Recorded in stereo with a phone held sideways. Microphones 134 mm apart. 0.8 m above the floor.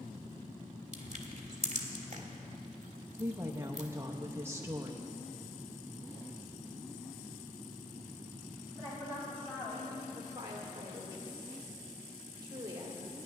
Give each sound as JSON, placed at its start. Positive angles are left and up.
{"t": 0.9, "sound": "crushing", "side_deg": -50, "distance_m": 1.1}
{"t": 3.2, "sound": "a woman speaking", "side_deg": -15, "distance_m": 0.7}
{"t": 8.8, "sound": "a woman speaking", "side_deg": 35, "distance_m": 5.0}
{"t": 10.2, "sound": "a woman speaking", "side_deg": -30, "distance_m": 2.0}